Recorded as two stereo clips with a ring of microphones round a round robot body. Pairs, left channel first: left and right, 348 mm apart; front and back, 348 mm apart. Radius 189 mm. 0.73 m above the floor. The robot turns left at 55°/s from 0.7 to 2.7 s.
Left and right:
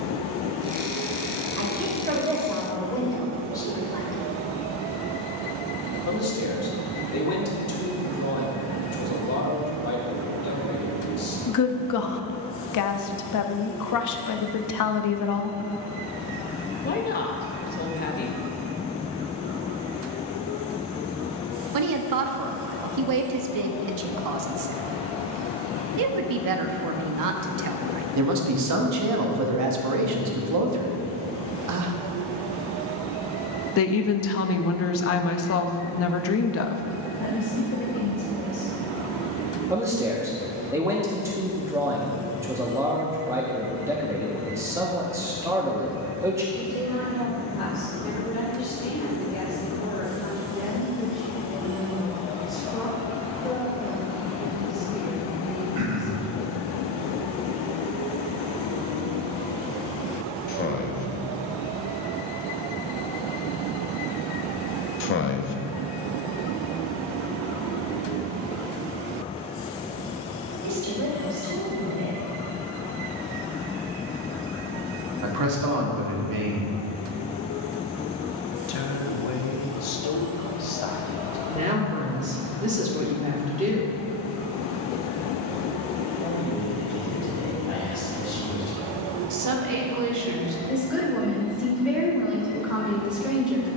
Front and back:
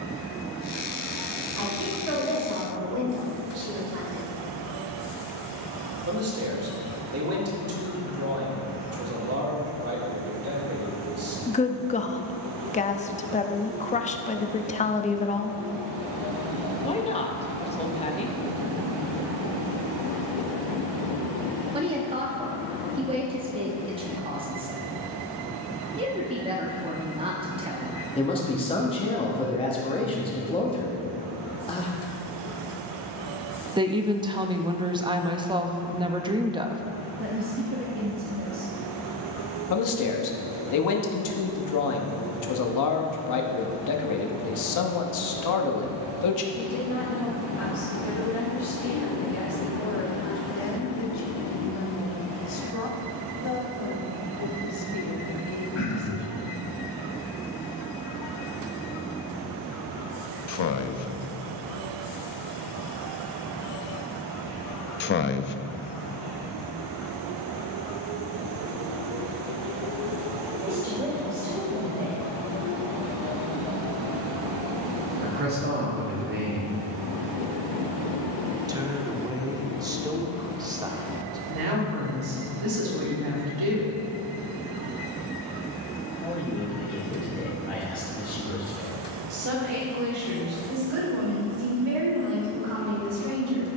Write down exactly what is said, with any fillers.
I think from this off the window, she would find out. From the stairs, they went into the drawing room, which was a large white room decorated with... Good God, gasped Beverly, crushed by the brutality of it all. Why not? Told Patty. What are you thoughtful? He waved his big, itchy paws and said, it would be better for me not to tell her. There must be some channel for their aspirations to flow through. Uh, they even tell me wonders I myself never dreamed of. Let me speak for the Phoenix boys. From the stairs, they went into the drawing room, which was a large, bright room decorated with somewhat startling, though she did not know perhaps they would understand the guys that were not then, which she struck the Five. Mister Litt was still in bed. I pressed on, but in vain. Turned away, stood silent. Now, friends, this is what you have to do. How are you able to get here today? I asked as she rose to go. Some eight glaciers. This good woman seemed very willing to accommodate the stranger.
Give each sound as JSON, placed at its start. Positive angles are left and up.
{"t": 1.6, "sound": "a woman speaking", "azimuth_deg": -130, "distance_m": 3.0}
{"t": 6.0, "sound": "a man speaking", "azimuth_deg": 135, "distance_m": 2.5}
{"t": 11.5, "sound": "a woman speaking", "azimuth_deg": 65, "distance_m": 0.7}
{"t": 16.8, "sound": "a woman speaking", "azimuth_deg": 55, "distance_m": 0.9}
{"t": 21.7, "sound": "a woman speaking", "azimuth_deg": -105, "distance_m": 0.9}
{"t": 28.2, "sound": "a man speaking", "azimuth_deg": -70, "distance_m": 1.0}
{"t": 33.8, "sound": "a woman speaking", "azimuth_deg": 110, "distance_m": 0.6}
{"t": 37.2, "sound": "a woman speaking", "azimuth_deg": 135, "distance_m": 1.2}
{"t": 39.7, "sound": "a man speaking", "azimuth_deg": -10, "distance_m": 1.0}
{"t": 46.5, "sound": "a woman speaking", "azimuth_deg": 35, "distance_m": 3.0}
{"t": 50.5, "sound": "a woman speaking", "azimuth_deg": 0, "distance_m": 1.8}
{"t": 55.8, "sound": "throat clearing", "azimuth_deg": -50, "distance_m": 1.7}
{"t": 60.5, "sound": "a man speaking", "azimuth_deg": 30, "distance_m": 0.7}
{"t": 65.0, "sound": "a man speaking", "azimuth_deg": 45, "distance_m": 0.5}
{"t": 70.6, "sound": "a woman speaking", "azimuth_deg": -105, "distance_m": 2.5}
{"t": 75.2, "sound": "a man speaking", "azimuth_deg": -115, "distance_m": 1.8}
{"t": 78.7, "sound": "a woman speaking", "azimuth_deg": 100, "distance_m": 1.4}
{"t": 81.5, "sound": "a woman speaking", "azimuth_deg": -160, "distance_m": 2.0}
{"t": 86.2, "sound": "a man speaking", "azimuth_deg": 65, "distance_m": 1.9}
{"t": 89.3, "sound": "a woman speaking", "azimuth_deg": -125, "distance_m": 1.9}
{"t": 90.7, "sound": "a woman speaking", "azimuth_deg": -175, "distance_m": 2.5}